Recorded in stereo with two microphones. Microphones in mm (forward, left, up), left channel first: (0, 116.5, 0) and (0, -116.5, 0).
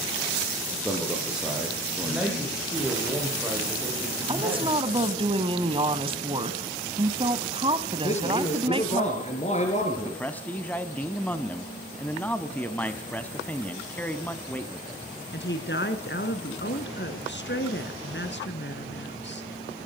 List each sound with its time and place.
0.7 s a man speaking: 5° right (ahead or behind), 6 m
2.0 s a man speaking: 5° right (ahead or behind), 7 m
4.3 s a woman speaking: 25° right (ahead or behind), 1.1 m
8.0 s a man speaking: 30° left (ahead or behind), 3.5 m
10.0 s a man speaking: 5° left (ahead or behind), 1.1 m
15.3 s a woman speaking: 50° left (ahead or behind), 2 m